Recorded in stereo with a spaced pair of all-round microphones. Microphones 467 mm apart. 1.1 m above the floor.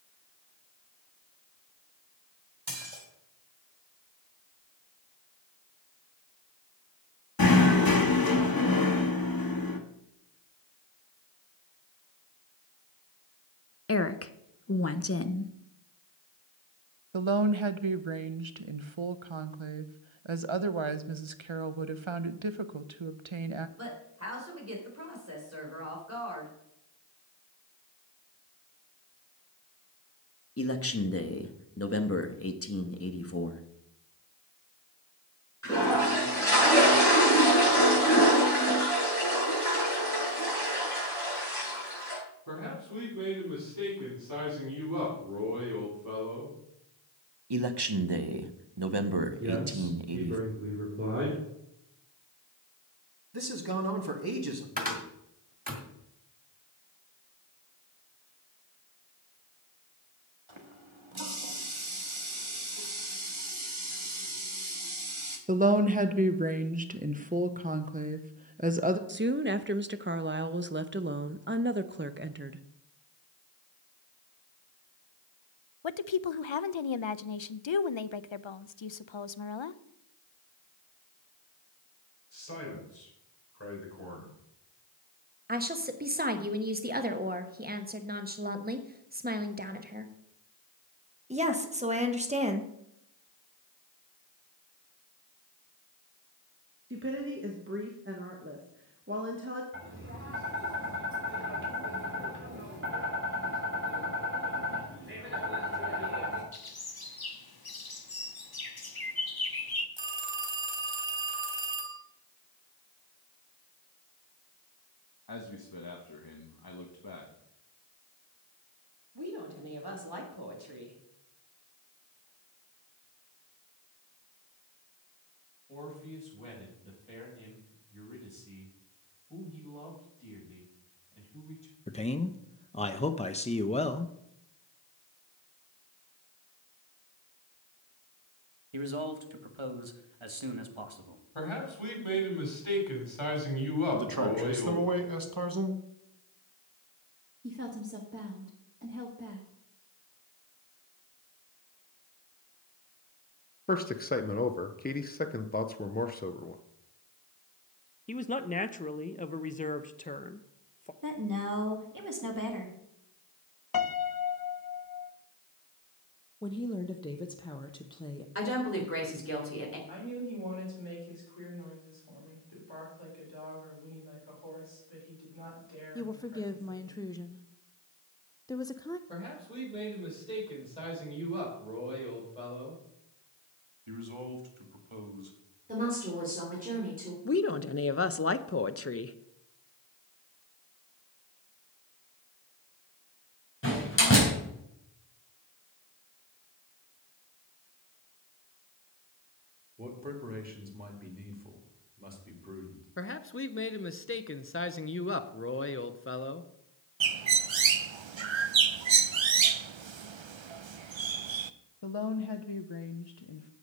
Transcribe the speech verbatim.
Eric went in. The loan had to be arranged in full conclave, as otherwise Missus Carroll would have found it difficult to obtain access. But how should we get the process server off guard? Election Day, November eighteen eighty-four. Perhaps we've made a mistake in sizing you up, Roy, old fellow. Election Day, November eighteen eighty-four. Yes, he frankly replied. This has gone on for ages. The loan had to be arranged in full conclave, as other... Soon after Mister Carlyle was left alone, another clerk entered. What do people who haven't any imagination do when they break their bones, do you suppose, Marilla? Silence, cried the coroner. I shall sit beside you and use the other oar, he answered nonchalantly, smiling down at her. Yes, so I understand. Stupidity is brief and artless, while intelligence... As we sped after him, I looked back. We don't any of us like poetry. Orpheus wedded the fair nymph Eurydice, whom he loved dearly, and who returned. Pain, I hope I see you well. He resolved to propose as soon as possible. Perhaps we've made a mistake in sizing you up. To try to chase them away, asked Tarzan. He felt himself bound and held back. First excitement over, Katie's second thoughts were more sober ones. He was not naturally of a reserved turn. But no, it was no better. When he learned of David's power to play... I don't believe Grace is guilty. And I knew he wanted to make his queer noises for me, to bark like a dog or whinny like a horse, but he did not dare... You will forgive my intrusion. There was a con... Perhaps we've made a mistake in sizing you up, Roy, old fellow. He resolved to propose. The master was on a journey to... We don't any of us like poetry. What preparations might be needful must be prudent. Perhaps we've made a mistake in sizing you up, Roy, old fellow. The loan had to be arranged in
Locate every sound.
2.7 s dishes clattering: 70° right (ahead or behind), 2.5 m
7.4 s knocking: 45° left (ahead or behind), 1.3 m
13.9 s a woman speaking: 30° left (ahead or behind), 0.7 m
17.1 s a woman speaking: 75° right (ahead or behind), 0.7 m
23.8 s a woman speaking: 30° right (ahead or behind), 3.5 m
30.6 s a man speaking: 30° left (ahead or behind), 1.1 m
35.6 s a toilet flushing: 5° left (ahead or behind), 6.5 m
42.5 s a man speaking: 45° right (ahead or behind), 3.5 m
47.5 s a man speaking: 55° right (ahead or behind), 0.9 m
49.4 s a man speaking: 25° right (ahead or behind), 3 m
53.3 s a man speaking: 55° right (ahead or behind), 1.8 m
54.8 s a cupboard door: 20° right (ahead or behind), 2.0 m
60.5 s a running tap: 85° right, 1.5 m
65.5 s a woman speaking: 15° right (ahead or behind), 0.7 m
69.1 s a woman speaking: 25° right (ahead or behind), 0.6 m
75.8 s a woman speaking: 70° left (ahead or behind), 0.6 m
82.3 s a man speaking: 30° left (ahead or behind), 4.5 m
85.5 s a woman speaking: 20° right (ahead or behind), 1.1 m
91.3 s a woman speaking: 15° right (ahead or behind), 1.2 m
96.9 s a woman speaking: 25° right (ahead or behind), 1.2 m
99.7 s tapping: 25° right (ahead or behind), 3 m
106.5 s a bird: 50° left (ahead or behind), 1.0 m
110.0 s a phone ringing: 65° right (ahead or behind), 1.4 m
115.3 s a man speaking: 50° left (ahead or behind), 1.2 m
119.2 s a woman speaking: 55° right (ahead or behind), 2.5 m
125.7 s a man speaking: 15° left (ahead or behind), 6 m
131.9 s a man speaking: 15° left (ahead or behind), 0.6 m
138.7 s a man speaking: 75° right (ahead or behind), 1.3 m
141.3 s a man speaking: 90° left, 3 m
143.9 s a man speaking: 45° right (ahead or behind), 1.1 m
147.4 s a woman speaking: 25° right (ahead or behind), 1.5 m
153.7 s a man speaking: 20° left (ahead or behind), 0.7 m
158.1 s a man speaking: 15° left (ahead or behind), 0.6 m
161.0 s a woman speaking: 40° right (ahead or behind), 1.9 m
163.7 s a piano: 45° left (ahead or behind), 0.5 m
166.4 s a woman speaking: 10° left (ahead or behind), 0.8 m
168.3 s a woman speaking: 25° left (ahead or behind), 3.5 m
169.9 s a woman speaking: 60° left (ahead or behind), 4 m
175.9 s a woman speaking: 10° left (ahead or behind), 0.6 m
179.1 s a man speaking: 10° left (ahead or behind), 6 m
183.9 s a man speaking: 85° right, 2.0 m
185.7 s a woman speaking: 15° right (ahead or behind), 3 m
187.2 s a woman speaking: 30° left (ahead or behind), 0.5 m
193.6 s a door slam: 25° left (ahead or behind), 4 m
199.8 s a man speaking: 20° right (ahead or behind), 2 m
203.0 s a man speaking: 25° left (ahead or behind), 0.7 m
207.0 s a bird: 75° right (ahead or behind), 0.5 m
211.8 s a woman speaking: 60° left (ahead or behind), 0.6 m